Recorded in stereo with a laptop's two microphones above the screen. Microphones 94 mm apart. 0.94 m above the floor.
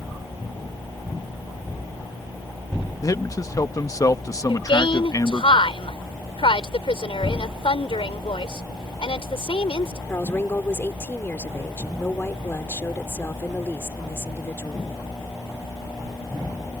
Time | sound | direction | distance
3.0 | a man speaking | 35° left (ahead or behind) | ?
4.5 | a woman speaking | 65° left (ahead or behind) | ?
10.1 | a woman speaking | 25° left (ahead or behind) | ?